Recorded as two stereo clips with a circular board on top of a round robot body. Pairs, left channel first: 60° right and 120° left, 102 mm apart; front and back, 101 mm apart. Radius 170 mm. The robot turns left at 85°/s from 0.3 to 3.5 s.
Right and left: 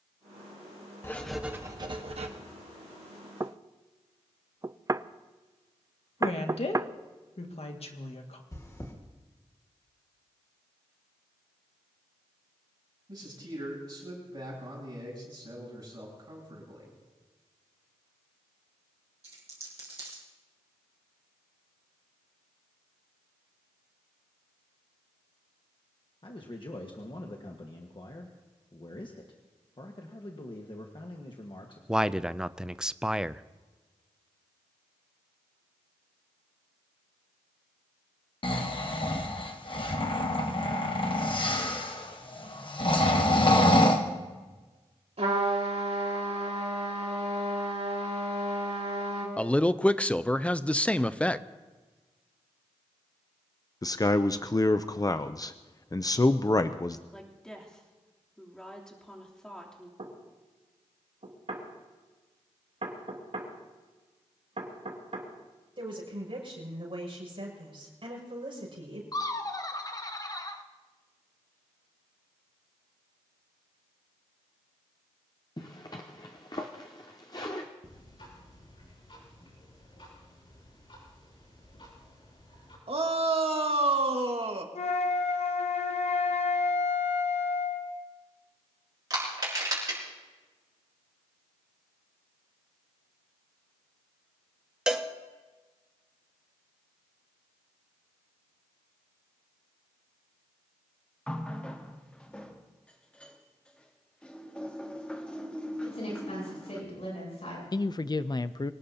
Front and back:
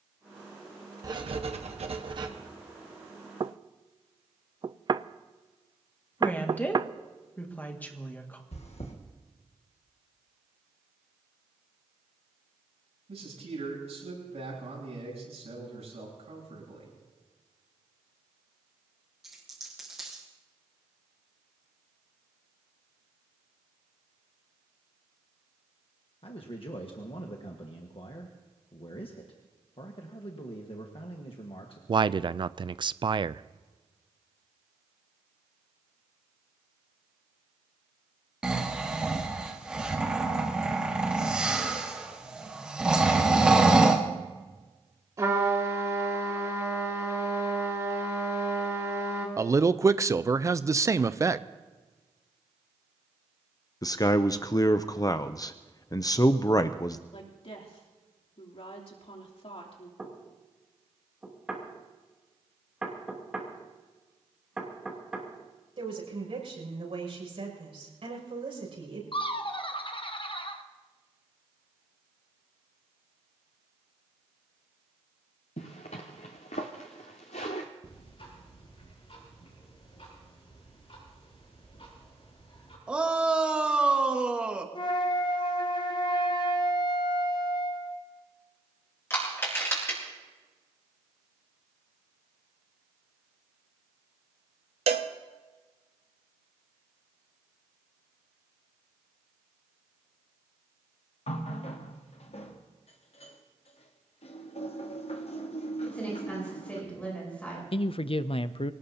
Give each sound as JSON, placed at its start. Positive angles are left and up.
{"t": 1.0, "sound": "writing", "azimuth_deg": -125, "distance_m": 1.3}
{"t": 3.4, "sound": "knocking", "azimuth_deg": 170, "distance_m": 0.6}
{"t": 6.2, "sound": "a woman speaking", "azimuth_deg": -75, "distance_m": 1.9}
{"t": 8.5, "sound": "chewing", "azimuth_deg": 0, "distance_m": 2.0}
{"t": 13.1, "sound": "a man speaking", "azimuth_deg": 175, "distance_m": 9.5}
{"t": 19.2, "sound": "a dropped coin", "azimuth_deg": 95, "distance_m": 3.5}
{"t": 26.2, "sound": "a man speaking", "azimuth_deg": -25, "distance_m": 1.5}
{"t": 31.9, "sound": "a man speaking", "azimuth_deg": -155, "distance_m": 0.5}
{"t": 38.4, "sound": "snoring", "azimuth_deg": -100, "distance_m": 1.5}
{"t": 45.2, "sound": "a trumpet", "azimuth_deg": 120, "distance_m": 4.5}
{"t": 49.4, "sound": "a man speaking", "azimuth_deg": -135, "distance_m": 0.6}
{"t": 53.8, "sound": "a man speaking", "azimuth_deg": -30, "distance_m": 0.7}
{"t": 57.1, "sound": "a woman speaking", "azimuth_deg": 25, "distance_m": 3.0}
{"t": 60.0, "sound": "knocking", "azimuth_deg": 100, "distance_m": 3.0}
{"t": 65.8, "sound": "a woman speaking", "azimuth_deg": 155, "distance_m": 6.5}
{"t": 69.1, "sound": "laughter", "azimuth_deg": -15, "distance_m": 1.1}
{"t": 75.6, "sound": "a zipper", "azimuth_deg": -10, "distance_m": 0.6}
{"t": 77.8, "sound": "ticking", "azimuth_deg": -25, "distance_m": 6.0}
{"t": 82.9, "sound": "a shout", "azimuth_deg": 100, "distance_m": 2.0}
{"t": 84.8, "sound": "a flute", "azimuth_deg": -45, "distance_m": 1.0}
{"t": 89.1, "sound": "crushing", "azimuth_deg": 65, "distance_m": 5.0}
{"t": 94.9, "sound": "a cowbell", "azimuth_deg": -155, "distance_m": 0.9}
{"t": 101.3, "sound": "a running tap", "azimuth_deg": 20, "distance_m": 1.2}
{"t": 105.8, "sound": "a woman speaking", "azimuth_deg": -75, "distance_m": 9.5}
{"t": 107.7, "sound": "a man speaking", "azimuth_deg": -15, "distance_m": 0.5}